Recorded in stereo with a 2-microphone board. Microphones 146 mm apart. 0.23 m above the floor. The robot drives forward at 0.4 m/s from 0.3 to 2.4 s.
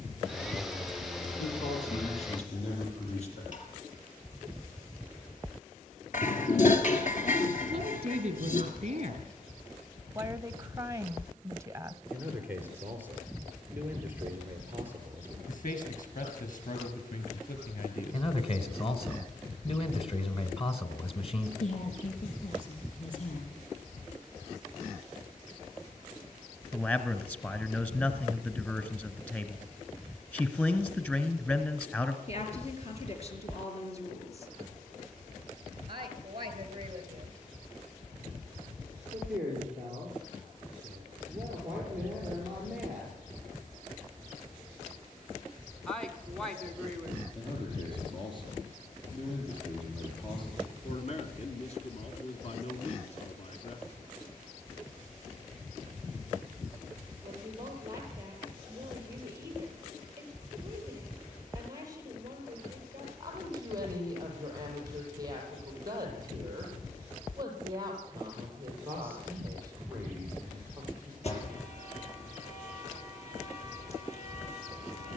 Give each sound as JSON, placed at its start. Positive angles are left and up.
{"t": 1.4, "sound": "a man speaking", "side_deg": 50, "distance_m": 8.0}
{"t": 3.5, "sound": "tapping", "side_deg": 55, "distance_m": 3.5}
{"t": 6.1, "sound": "dishes clattering", "side_deg": 60, "distance_m": 2.5}
{"t": 7.6, "sound": "a woman speaking", "side_deg": -45, "distance_m": 3.0}
{"t": 10.2, "sound": "a woman speaking", "side_deg": -20, "distance_m": 1.0}
{"t": 12.1, "sound": "a man speaking", "side_deg": -15, "distance_m": 4.0}
{"t": 15.5, "sound": "a man speaking", "side_deg": 65, "distance_m": 4.0}
{"t": 18.1, "sound": "a man speaking", "side_deg": 40, "distance_m": 1.8}
{"t": 21.6, "sound": "a woman speaking", "side_deg": 60, "distance_m": 7.0}
{"t": 26.7, "sound": "a man speaking", "side_deg": 10, "distance_m": 1.6}
{"t": 32.3, "sound": "a woman speaking", "side_deg": 45, "distance_m": 5.0}
{"t": 35.9, "sound": "a woman speaking", "side_deg": -35, "distance_m": 4.0}
{"t": 39.1, "sound": "a man speaking", "side_deg": -5, "distance_m": 7.0}
{"t": 45.9, "sound": "a woman speaking", "side_deg": 5, "distance_m": 2.5}
{"t": 47.4, "sound": "a man speaking", "side_deg": 35, "distance_m": 6.0}
{"t": 50.8, "sound": "a man speaking", "side_deg": 45, "distance_m": 2.5}
{"t": 57.2, "sound": "a woman speaking", "side_deg": -25, "distance_m": 6.0}
{"t": 63.2, "sound": "a woman speaking", "side_deg": -25, "distance_m": 6.0}
{"t": 68.8, "sound": "a man speaking", "side_deg": -15, "distance_m": 9.5}
{"t": 71.2, "sound": "an alarm", "side_deg": 50, "distance_m": 6.5}